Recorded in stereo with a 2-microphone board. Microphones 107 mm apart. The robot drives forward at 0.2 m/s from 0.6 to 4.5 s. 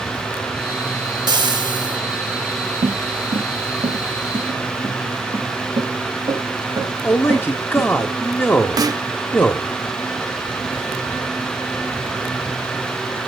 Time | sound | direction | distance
1.3 | frying | 45° right (ahead or behind) | 0.7 m
2.8 | footsteps | 80° right | 1.7 m
7.0 | a man speaking | 20° left (ahead or behind) | 1.0 m
8.8 | a snare drum | 40° right (ahead or behind) | 0.5 m